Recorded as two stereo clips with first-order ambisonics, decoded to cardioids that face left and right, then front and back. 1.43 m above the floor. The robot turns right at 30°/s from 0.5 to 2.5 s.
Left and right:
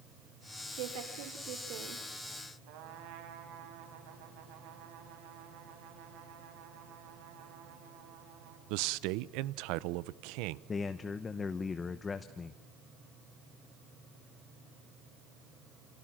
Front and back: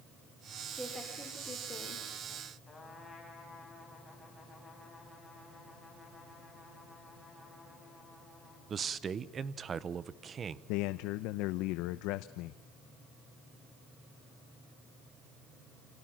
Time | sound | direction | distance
0.7 | a woman speaking | 95° right | 4 m
2.7 | a trumpet | 80° right | 4.5 m
8.7 | a man speaking | 110° right | 0.8 m
10.7 | a man speaking | 20° left | 0.8 m